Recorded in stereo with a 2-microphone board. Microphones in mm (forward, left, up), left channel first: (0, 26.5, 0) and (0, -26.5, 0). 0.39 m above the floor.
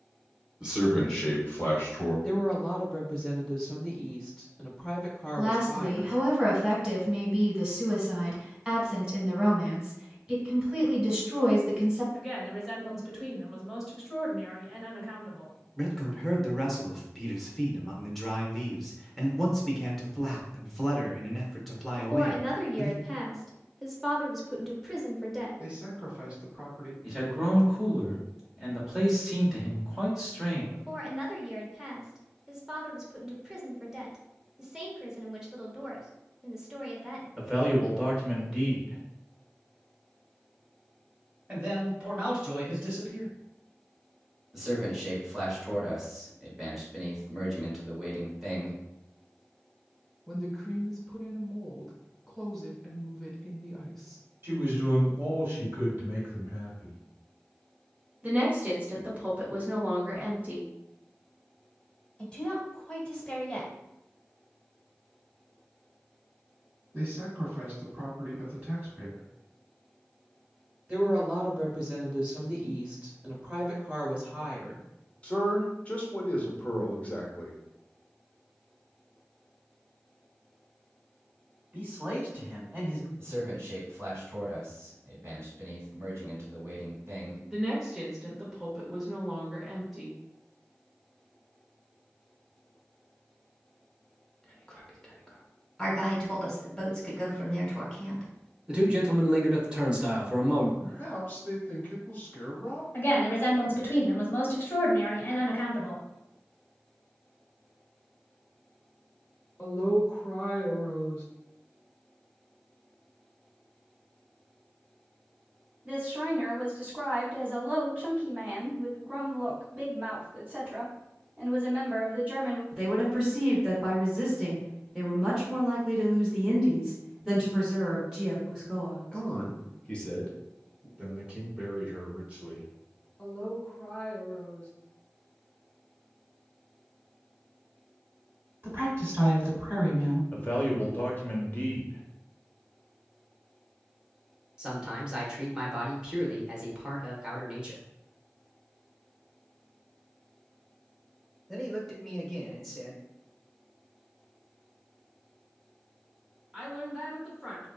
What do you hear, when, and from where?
0.6 s a man speaking: 20° right (ahead or behind), 0.9 m; by 2.1 s 45° left (ahead or behind), 1.1 m
2.2 s a woman speaking: 5° right (ahead or behind), 0.9 m
5.4 s a woman speaking: 20° right (ahead or behind), 1.5 m
12.1 s a woman speaking: 5° right (ahead or behind), 1.4 m
15.8 s a man speaking: centre (ahead or behind), 0.8 m
22.0 s a woman speaking: centre (ahead or behind), 0.9 m
25.6 s a man speaking: 20° right (ahead or behind), 1.2 m
27.0 s a man speaking: 5° right (ahead or behind), 1.2 m
30.7 s a woman speaking: 10° right (ahead or behind), 0.9 m
37.4 s a man speaking: 15° right (ahead or behind), 1.0 m
41.5 s a man speaking: 25° right (ahead or behind), 1.7 m
44.5 s a man speaking: 5° right (ahead or behind), 1.1 m
50.3 s a woman speaking: 5° left (ahead or behind), 1.0 m
54.4 s a man speaking: 40° right (ahead or behind), 1.8 m
58.2 s a woman speaking: 30° right (ahead or behind), 1.1 m
62.2 s a woman speaking: 20° left (ahead or behind), 1.2 m
66.9 s a man speaking: 35° right (ahead or behind), 1.7 m
70.9 s a woman speaking: 25° right (ahead or behind), 1.2 m
75.2 s a man speaking: 20° left (ahead or behind), 0.9 m
81.7 s a man speaking: 35° right (ahead or behind), 1.8 m
83.2 s a man speaking: 55° right (ahead or behind), 1.9 m
87.5 s a woman speaking: 5° right (ahead or behind), 0.8 m
94.4 s whispering: 10° left (ahead or behind), 0.8 m
95.8 s a woman speaking: 15° left (ahead or behind), 1.1 m
98.7 s a man speaking: 20° right (ahead or behind), 0.9 m
100.8 s a man speaking: 25° left (ahead or behind), 1.5 m
102.9 s a woman speaking: 45° left (ahead or behind), 1.3 m
109.6 s a woman speaking: 20° left (ahead or behind), 1.2 m
115.8 s a woman speaking: 25° right (ahead or behind), 1.4 m
122.7 s a woman speaking: 10° right (ahead or behind), 1.0 m
129.1 s a man speaking: 15° left (ahead or behind), 0.9 m
131.0 s a man speaking: 25° right (ahead or behind), 1.1 m
133.2 s a woman speaking: 20° left (ahead or behind), 0.9 m
138.6 s a woman speaking: 45° right (ahead or behind), 1.8 m
140.3 s a man speaking: 35° left (ahead or behind), 0.9 m
144.6 s a man speaking: 15° right (ahead or behind), 0.9 m
151.5 s a man speaking: 5° left (ahead or behind), 0.9 m
156.5 s a woman speaking: 15° right (ahead or behind), 1.3 m